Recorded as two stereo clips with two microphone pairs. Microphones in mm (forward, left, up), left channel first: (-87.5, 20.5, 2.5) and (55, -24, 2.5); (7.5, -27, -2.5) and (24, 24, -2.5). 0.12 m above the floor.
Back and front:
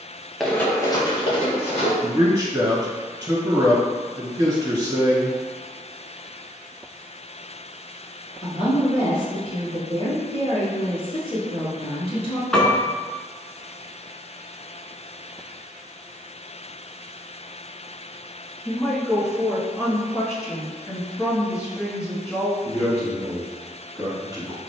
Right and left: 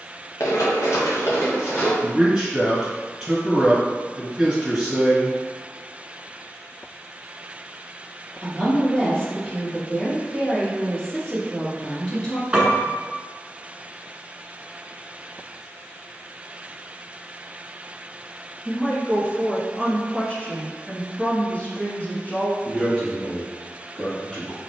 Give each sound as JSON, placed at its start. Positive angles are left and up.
{"t": 0.4, "sound": "running footsteps", "azimuth_deg": -110, "distance_m": 1.2}
{"t": 2.0, "sound": "a man speaking", "azimuth_deg": 0, "distance_m": 1.5}
{"t": 8.4, "sound": "a woman speaking", "azimuth_deg": -175, "distance_m": 1.7}
{"t": 12.5, "sound": "a piano", "azimuth_deg": 95, "distance_m": 0.8}
{"t": 18.6, "sound": "a woman speaking", "azimuth_deg": -150, "distance_m": 1.4}
{"t": 22.6, "sound": "a man speaking", "azimuth_deg": -170, "distance_m": 1.6}